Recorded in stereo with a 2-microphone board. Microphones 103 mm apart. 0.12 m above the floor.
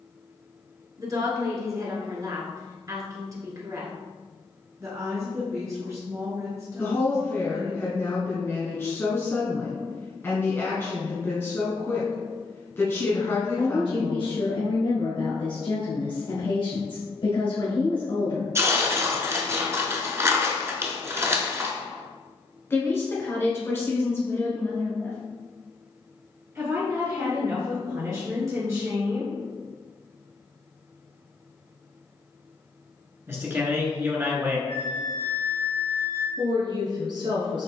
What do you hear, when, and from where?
1.0 s a woman speaking: 35° right (ahead or behind), 1.2 m
4.8 s a woman speaking: 30° right (ahead or behind), 1.2 m
6.8 s a woman speaking: 25° left (ahead or behind), 1.4 m
13.6 s a woman speaking: 55° left (ahead or behind), 2.0 m
18.6 s tearing paper: 25° right (ahead or behind), 0.7 m
22.7 s a woman speaking: 25° left (ahead or behind), 1.4 m
26.6 s a woman speaking: 35° right (ahead or behind), 1.9 m
33.3 s a man speaking: 25° right (ahead or behind), 1.2 m
34.7 s a flute: 45° left (ahead or behind), 1.6 m
36.4 s a woman speaking: 50° right (ahead or behind), 1.9 m